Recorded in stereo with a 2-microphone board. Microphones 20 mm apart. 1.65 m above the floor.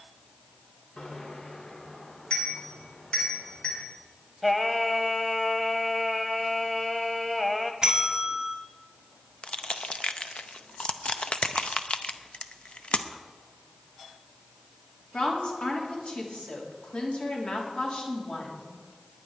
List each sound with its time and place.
1.0 s a bicycle bell: 70° left (ahead or behind), 3 m; by 3.8 s 55° left (ahead or behind), 4 m
4.4 s singing: 10° left (ahead or behind), 1.0 m
7.8 s a bell: 30° right (ahead or behind), 1.8 m
9.4 s crushing: 70° left (ahead or behind), 0.6 m
15.1 s a woman speaking: 80° left, 3.5 m